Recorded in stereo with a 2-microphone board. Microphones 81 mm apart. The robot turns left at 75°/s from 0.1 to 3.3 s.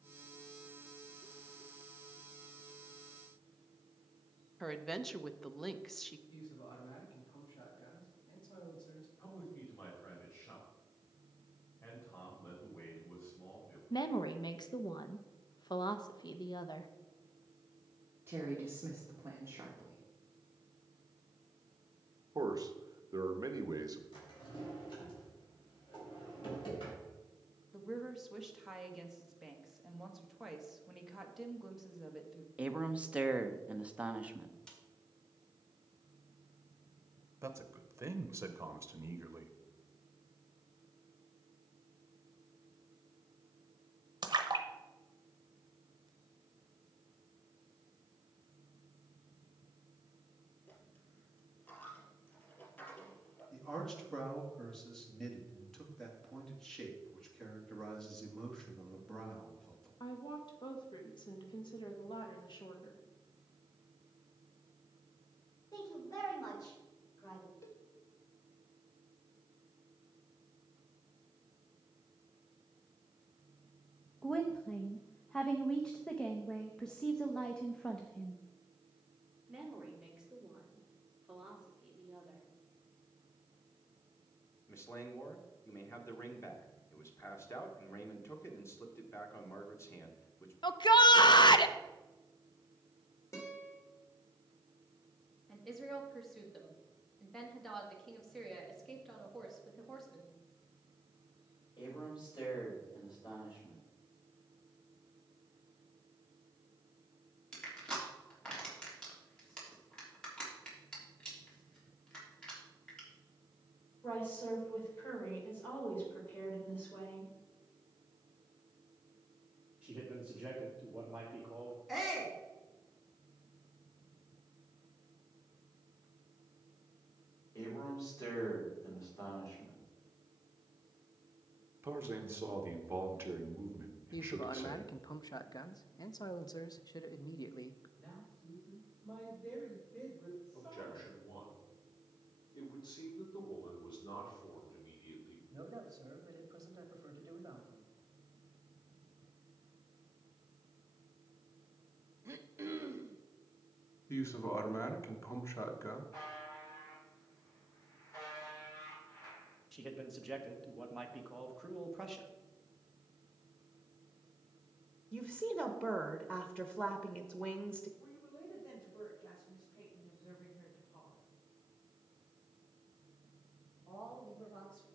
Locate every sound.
4.6 s a woman speaking: 5° left (ahead or behind), 0.6 m
6.3 s a man speaking: 75° left (ahead or behind), 2.5 m
9.2 s a man speaking: 40° left (ahead or behind), 3 m
13.9 s a woman speaking: 60° left (ahead or behind), 0.7 m
18.3 s a woman speaking: 30° right (ahead or behind), 1.4 m
22.4 s a man speaking: 50° right (ahead or behind), 1.0 m
24.1 s a drawer: 80° left, 3.5 m
27.7 s a woman speaking: 5° right (ahead or behind), 1.4 m
32.6 s a man speaking: 15° right (ahead or behind), 0.8 m
34.7 s a snare drum: 10° left (ahead or behind), 1.8 m
37.4 s a man speaking: 35° right (ahead or behind), 0.7 m
44.2 s a splash: 60° right (ahead or behind), 0.9 m
50.7 s a dropped coin: 25° left (ahead or behind), 3.5 m
53.5 s a man speaking: 5° left (ahead or behind), 2 m
60.0 s a woman speaking: 70° left (ahead or behind), 1.6 m
65.7 s a woman speaking: 50° left (ahead or behind), 4.5 m
67.6 s a cowbell: 35° left (ahead or behind), 0.7 m
74.2 s a woman speaking: 10° left (ahead or behind), 0.7 m
79.5 s a woman speaking: 10° right (ahead or behind), 3 m
84.7 s a man speaking: 35° left (ahead or behind), 1.2 m
90.6 s a shout: 65° left (ahead or behind), 0.6 m
93.3 s a guitar: 40° left (ahead or behind), 2.0 m
95.5 s a woman speaking: 5° left (ahead or behind), 2 m
101.8 s a man speaking: 80° left, 5 m
107.5 s crushing: 10° left (ahead or behind), 3.5 m
114.0 s a woman speaking: 25° left (ahead or behind), 3.5 m
119.8 s a man speaking: 10° right (ahead or behind), 2.5 m
121.9 s a shout: centre (ahead or behind), 2.5 m
127.5 s a man speaking: 40° left (ahead or behind), 3.5 m
131.8 s a man speaking: 30° right (ahead or behind), 1.3 m
134.1 s a man speaking: 55° left (ahead or behind), 0.5 m
138.0 s a man speaking: 10° left (ahead or behind), 3.5 m
140.5 s a man speaking: 65° left (ahead or behind), 3.5 m
145.5 s a man speaking: 45° right (ahead or behind), 1.8 m
152.2 s throat clearing: 35° right (ahead or behind), 0.7 m
154.1 s a man speaking: 35° left (ahead or behind), 1.0 m
156.1 s a buzzer: 35° left (ahead or behind), 4 m
159.7 s a man speaking: centre (ahead or behind), 1.4 m
165.1 s a woman speaking: 10° left (ahead or behind), 0.9 m
168.0 s a woman speaking: 50° left (ahead or behind), 4.5 m
173.9 s a woman speaking: 80° left, 5 m